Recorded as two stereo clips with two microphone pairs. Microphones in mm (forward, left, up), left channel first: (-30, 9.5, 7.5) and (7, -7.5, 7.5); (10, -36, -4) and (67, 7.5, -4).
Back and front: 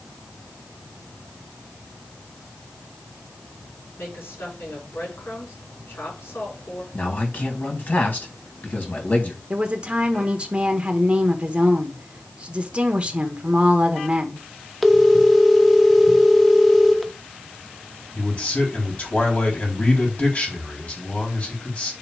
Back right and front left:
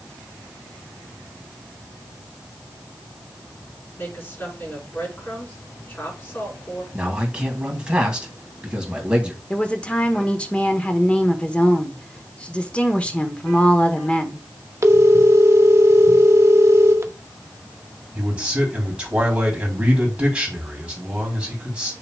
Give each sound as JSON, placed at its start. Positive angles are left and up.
{"t": 4.0, "sound": "a woman speaking", "azimuth_deg": 165, "distance_m": 6.0}
{"t": 6.9, "sound": "a man speaking", "azimuth_deg": 110, "distance_m": 3.0}
{"t": 9.5, "sound": "a woman speaking", "azimuth_deg": -75, "distance_m": 1.3}
{"t": 14.8, "sound": "a phone ringing", "azimuth_deg": 65, "distance_m": 0.9}
{"t": 18.1, "sound": "a man speaking", "azimuth_deg": 110, "distance_m": 4.0}